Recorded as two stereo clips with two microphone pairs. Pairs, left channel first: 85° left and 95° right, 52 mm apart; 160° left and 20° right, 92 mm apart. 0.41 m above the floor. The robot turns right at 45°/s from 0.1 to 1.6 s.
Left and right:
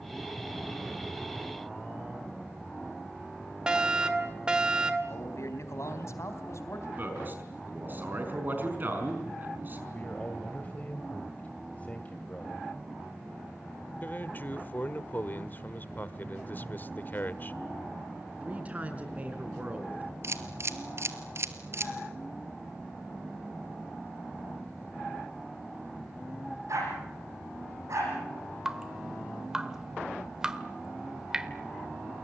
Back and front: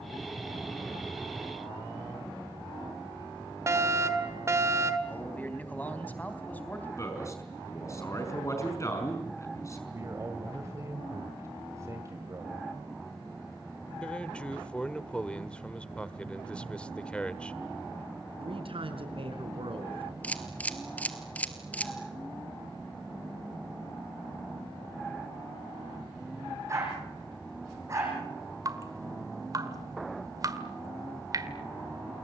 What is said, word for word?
Olivier Nicolon's mouth was working. Lucas, sorry for what you've done, and we are all wonderfully improved. Thank you, brother. Kevin drew four napoleons from his pocket and dismissed the carriage. Three times it made her whirl.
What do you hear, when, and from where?
3.7 s a fire alarm: 35° right, 2 m
5.1 s a man speaking: 85° left, 3.5 m
7.0 s a man speaking: 145° right, 5 m
9.9 s a man speaking: 30° left, 1.9 m
14.0 s a man speaking: 85° left, 1.3 m
18.4 s a man speaking: 35° right, 3.5 m
20.2 s a camera shutter: 130° right, 1.7 m
26.7 s a dog barking: 80° right, 9.5 m
28.6 s dripping: 20° right, 1.5 m